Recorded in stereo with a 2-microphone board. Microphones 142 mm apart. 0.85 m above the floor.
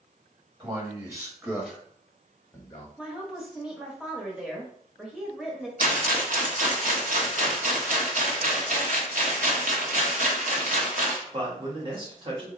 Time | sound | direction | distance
0.6 | a man speaking | 30° right (ahead or behind) | 1.4 m
3.0 | a woman speaking | 5° right (ahead or behind) | 1.0 m
5.8 | a rattle | 70° right (ahead or behind) | 0.8 m
11.3 | a man speaking | 35° right (ahead or behind) | 1.3 m